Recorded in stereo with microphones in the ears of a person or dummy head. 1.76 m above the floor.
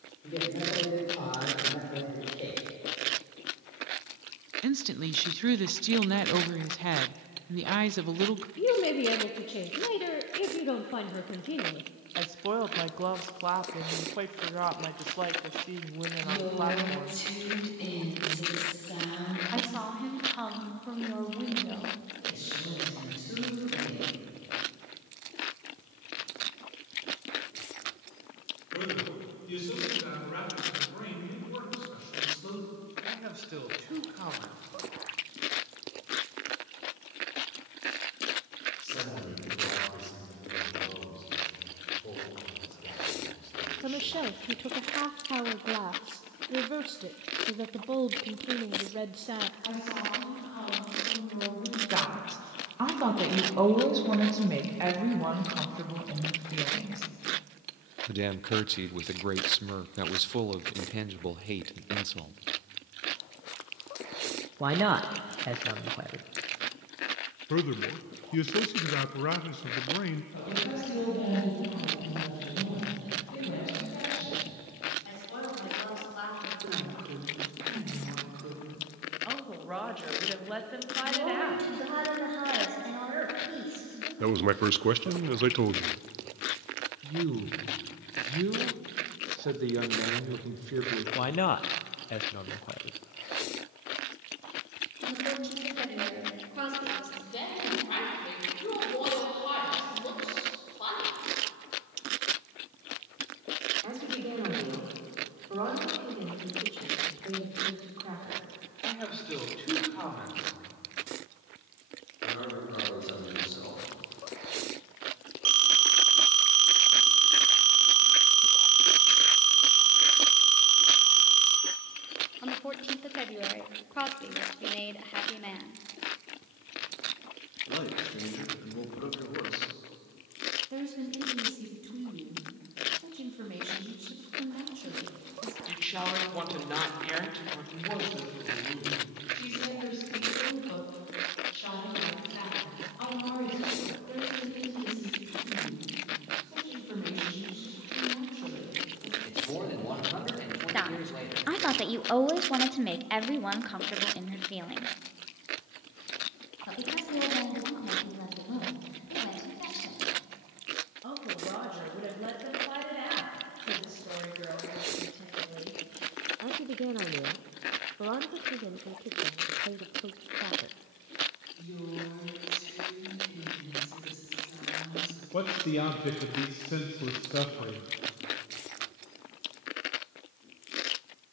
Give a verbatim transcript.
Instantly, she threw the steel net over his head, and the eyes of a little... You may be able to change later if you don't find her congenial. I spoiled my gloves clapping and quite forgot my dislike of seeing women on the platform. Tuned in to the sound. I saw him come from your window. Furthermore, the associative apparatus of the brain may work especially slowly. I have still two comments, though. Suddenly, Brock listened to three blows and pulled out his dagger. From a shelf, he took a half-hour glass, reversed it so that the bulb containing the red sand. I saw him come from your window. Guys, I thought that you always wanted to make everyone comfortable in their feelings. Madame curtsied with a great smirk that was full of intangible hate and insult. Why not? Esmond inquired. Furthermore, the associative apparatus of the brain... Because the old man didn't call it and left it alone, it went to infection. I spoiled my gloves clapping. I couldn't. I know I couldn't. Uncle Roger would have let them fight it out. To God in the highest and on earth peace. That was my first question, as I told you. You... You? Said the young man, looking fearfully... Why not? Esmond inquired. On the fourteenth of February, Crosby asked. Then, frankly, your Royal Highness looks funny. As we began our meal, Veronica came in from the kitchen with a tray of toasted crackers. I have still two comments. Bernard would probably tell you himself. On the fourteenth of February, Crosby was to be made a happy man. Right, stranger, and we'll put up your horse. There's been intimacy between you. Such information should come naturally. Did Charlotte want a knight-errant, or was this a wound? She said your skillfully hooked, shoddy-like saddles are Mari's work. There's been intimacy between you. Such information should come naturally. It's more than one hundred twenty Stop. Years later. I thought that you always wanted to make everyone comfortable in her feelings. But because the old man didn't call it and left it alone, it went to infection. Uncle Roger would have let them fight it out, said the story girl discontentedly. As we began our meal, Veronica came in from the kitchen with a plate of toasted crackers. You're tuned in to the sounds of... What's the object of these senseless sufferings?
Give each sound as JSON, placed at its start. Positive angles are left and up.
{"t": 0.2, "sound": "a man speaking", "side_deg": 30, "distance_m": 5.5}
{"t": 4.6, "sound": "a woman speaking", "side_deg": -65, "distance_m": 0.5}
{"t": 8.6, "sound": "a woman speaking", "side_deg": 30, "distance_m": 0.7}
{"t": 12.2, "sound": "a woman speaking", "side_deg": -30, "distance_m": 0.6}
{"t": 16.2, "sound": "a woman speaking", "side_deg": 40, "distance_m": 7.0}
{"t": 19.5, "sound": "a woman speaking", "side_deg": 0, "distance_m": 3.0}
{"t": 22.2, "sound": "a man speaking", "side_deg": 75, "distance_m": 7.0}
{"t": 28.7, "sound": "a man speaking", "side_deg": 75, "distance_m": 7.0}
{"t": 33.1, "sound": "a man speaking", "side_deg": -50, "distance_m": 1.9}
{"t": 38.8, "sound": "a man speaking", "side_deg": 40, "distance_m": 7.5}
{"t": 43.8, "sound": "a woman speaking", "side_deg": -25, "distance_m": 0.6}
{"t": 49.6, "sound": "a woman speaking", "side_deg": 75, "distance_m": 8.5}
{"t": 51.9, "sound": "a woman speaking", "side_deg": -20, "distance_m": 2.0}
{"t": 58.1, "sound": "a man speaking", "side_deg": -45, "distance_m": 0.5}
{"t": 64.6, "sound": "a man speaking", "side_deg": -15, "distance_m": 0.7}
{"t": 67.5, "sound": "a man speaking", "side_deg": 55, "distance_m": 0.6}
{"t": 70.3, "sound": "a woman speaking", "side_deg": 75, "distance_m": 9.5}
{"t": 75.0, "sound": "a woman speaking", "side_deg": 85, "distance_m": 9.5}
{"t": 76.6, "sound": "a woman speaking", "side_deg": -70, "distance_m": 4.5}
{"t": 79.2, "sound": "a woman speaking", "side_deg": 0, "distance_m": 2.0}
{"t": 81.0, "sound": "a woman speaking", "side_deg": -30, "distance_m": 2.5}
{"t": 84.2, "sound": "a man speaking", "side_deg": -50, "distance_m": 0.5}
{"t": 87.0, "sound": "a man speaking", "side_deg": -60, "distance_m": 1.4}
{"t": 91.2, "sound": "a man speaking", "side_deg": 35, "distance_m": 0.5}
{"t": 95.0, "sound": "a woman speaking", "side_deg": -40, "distance_m": 6.5}
{"t": 97.3, "sound": "a woman speaking", "side_deg": 40, "distance_m": 7.0}
{"t": 103.8, "sound": "a woman speaking", "side_deg": -30, "distance_m": 4.0}
{"t": 108.8, "sound": "a man speaking", "side_deg": 5, "distance_m": 5.0}
{"t": 112.2, "sound": "a man speaking", "side_deg": 60, "distance_m": 9.0}
{"t": 115.5, "sound": "a phone ringing", "side_deg": -25, "distance_m": 1.1}
{"t": 122.4, "sound": "a woman speaking", "side_deg": 10, "distance_m": 1.2}
{"t": 127.7, "sound": "a man speaking", "side_deg": 75, "distance_m": 2.0}
{"t": 130.7, "sound": "a woman speaking", "side_deg": -35, "distance_m": 2.5}
{"t": 135.7, "sound": "a woman speaking", "side_deg": -5, "distance_m": 2.5}
{"t": 137.7, "sound": "a man speaking", "side_deg": 0, "distance_m": 3.5}
{"t": 139.3, "sound": "a woman speaking", "side_deg": 80, "distance_m": 8.0}
{"t": 144.1, "sound": "a woman speaking", "side_deg": -15, "distance_m": 6.5}
{"t": 149.2, "sound": "a man speaking", "side_deg": 15, "distance_m": 4.5}
{"t": 150.7, "sound": "a woman speaking", "side_deg": 0, "distance_m": 0.8}
{"t": 156.7, "sound": "a woman speaking", "side_deg": 75, "distance_m": 3.0}
{"t": 161.0, "sound": "a woman speaking", "side_deg": -40, "distance_m": 2.5}
{"t": 166.4, "sound": "a woman speaking", "side_deg": -70, "distance_m": 0.6}
{"t": 171.5, "sound": "a woman speaking", "side_deg": 80, "distance_m": 5.5}
{"t": 175.3, "sound": "a man speaking", "side_deg": 35, "distance_m": 1.1}